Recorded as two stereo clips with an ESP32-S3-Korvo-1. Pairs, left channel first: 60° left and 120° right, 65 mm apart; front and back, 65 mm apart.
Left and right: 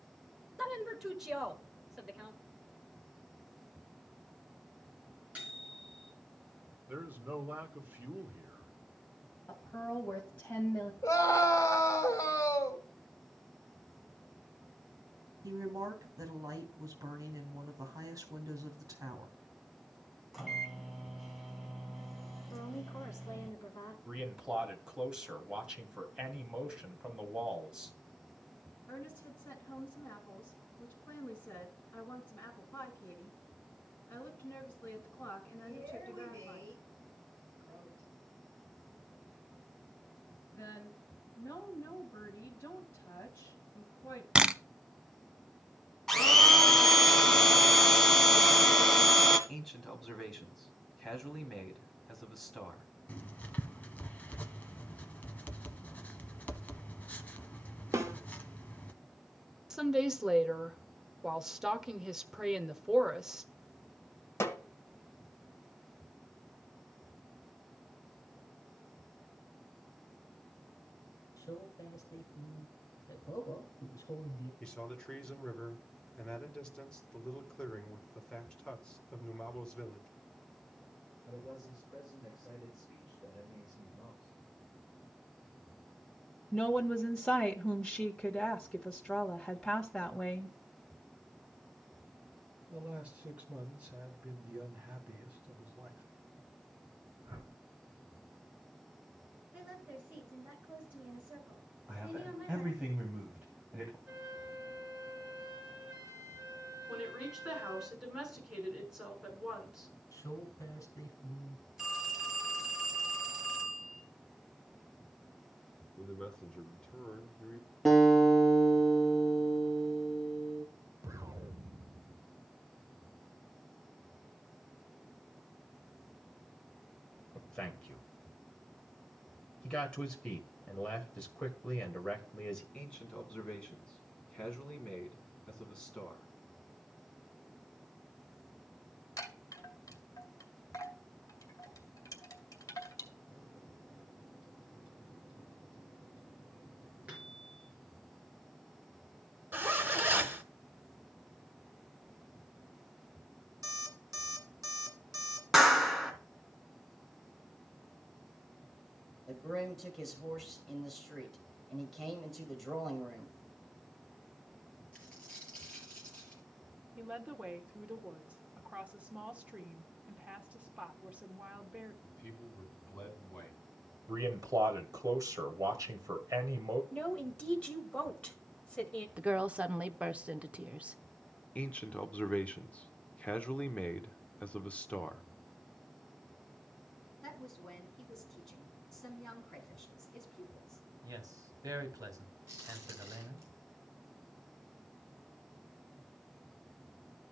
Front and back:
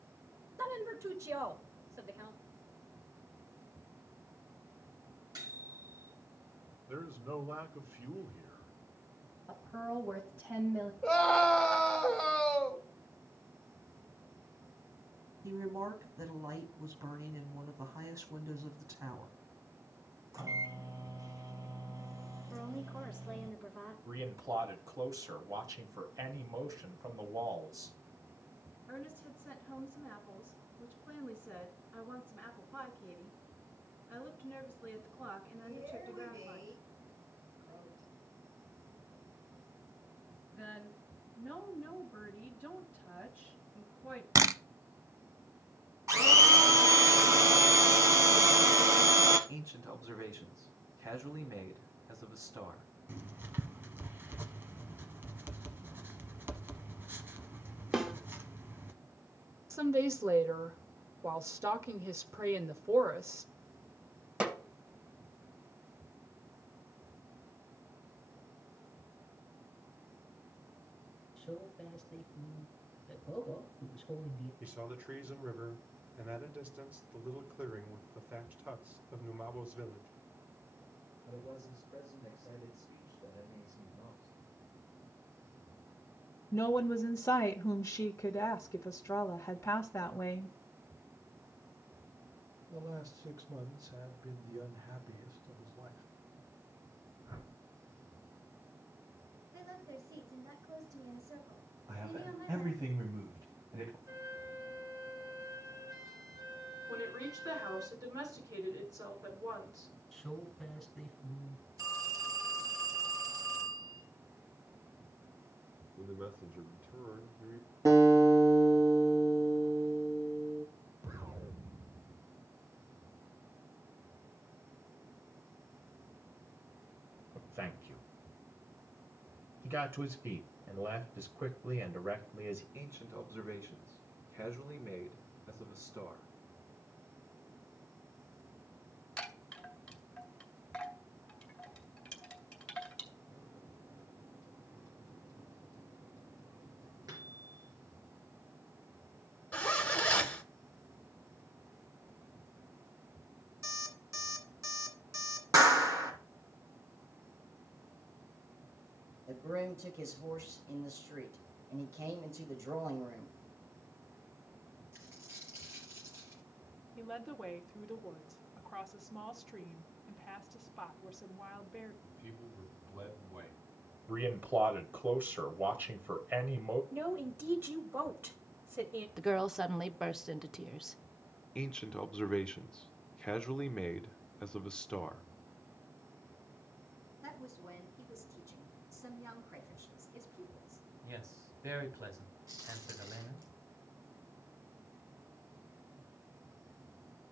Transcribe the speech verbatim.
Tamen Bertuccio, said the Count. There is no lack of fuel here. A pearl worth ten million. Oh! He remarked that a light was burning in one of the highest windows of the tower. Her only course lay in the bravado. Rian plodded closer, watching for any motion from the walls. Ernest had sent home some apples, which plainly said, "I want some apple pie, Katie." I looked nervously at the clock and undertook to verify. Then, no, no, Bertie, don't touch. I'm quite... Ancient observations, casually made as of a star. Some days later, while stalking his prey in the forest, so fast they flew that Bobo, who was holding the... He saw the trees and river, and at a distance the little clearing with the thatched huts of Numabo's village. But it was his present excited speech that amazed me most. No one was in sight whom she could ask if Estrella had passed that way. The last six months had been the unhappiest of his life. They left their seats and got close to me in a circle. I have had everything removed, and it... When it reached the house, it domesticated itself at once. So fast they flew. When the messenger returned, he re Thank you. He got to his feet and left as quickly and directly as ancient observations, casually made as of a star. The groom took his horse in the street, and he came into the drawing room. He led the way through the woods, across a small stream, and past a spot where some wild berries... The people were bled white. Rian plodded closer, watching for any mo... No, indeed you won't, said Aunt. The girl suddenly burst into tears. Ancient observations, casually made as of a star. That was when he was teaching some young crayfishes, his pupils. Yes, very pleasant, answered Elena.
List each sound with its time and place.
0.6 s a woman speaking: 160° left, 2.0 m
5.3 s a microwave: 170° left, 5 m
6.9 s a man speaking: 160° right, 1.5 m
9.5 s a woman speaking: 130° left, 2.5 m
11.0 s a scream: 90° left, 2.5 m
15.4 s a woman speaking: 145° right, 3 m
20.3 s a microwave: 150° left, 2.5 m
22.5 s a woman speaking: 105° left, 3.5 m
24.1 s a man speaking: 165° left, 2.5 m
28.9 s a woman speaking: 125° left, 4 m
35.6 s a woman speaking: 160° right, 5 m
40.5 s a woman speaking: 115° left, 3 m
44.4 s a camera shutter: 165° left, 0.5 m
46.1 s a blender: 145° left, 1.5 m
49.5 s a man speaking: 145° left, 2.5 m
53.1 s writing: 125° left, 0.9 m
57.9 s a snare drum: 100° right, 1.3 m
59.7 s a woman speaking: 160° left, 1.1 m
64.4 s a snare drum: 110° left, 1.5 m
71.4 s a man speaking: 80° left, 3 m
74.6 s a man speaking: 130° left, 1.7 m
81.2 s a man speaking: 165° left, 7 m
86.5 s a woman speaking: 20° right, 1.1 m
92.7 s a man speaking: 170° left, 3 m
97.2 s a whoosh: 160° right, 4 m
99.5 s a woman speaking: 170° left, 6 m
101.9 s a man speaking: 165° left, 2.5 m
104.1 s a flute: 170° left, 4 m
106.9 s a woman speaking: 160° left, 6.5 m
110.1 s a man speaking: 90° left, 4 m
111.8 s a phone ringing: 160° left, 6 m
116.0 s a man speaking: 130° left, 1.2 m
117.8 s a guitar: 150° left, 4.5 m
121.0 s an explosion: 145° right, 0.9 m
127.3 s a man speaking: 135° left, 1.9 m
132.7 s a man speaking: 135° left, 3.5 m
139.2 s a chime: 75° left, 2 m
143.3 s a microwave: 170° left, 5 m
149.5 s a zipper: 65° right, 1.2 m
153.6 s an alarm clock: 145° right, 2 m
155.5 s a clap: 155° left, 3 m
159.3 s a man speaking: 150° left, 3 m
164.9 s a dropped coin: 135° left, 4 m
167.0 s a woman speaking: 95° right, 1.3 m
172.0 s a man speaking: 125° left, 4 m
174.1 s a man speaking: 120° right, 1.8 m
176.9 s a woman speaking: 130° left, 1.9 m
179.2 s a woman speaking: 105° right, 0.7 m
181.6 s a man speaking: 45° left, 0.8 m
187.2 s a woman speaking: 145° left, 4.5 m
191.0 s a man speaking: 140° right, 2.5 m
192.5 s a crack: 170° right, 6 m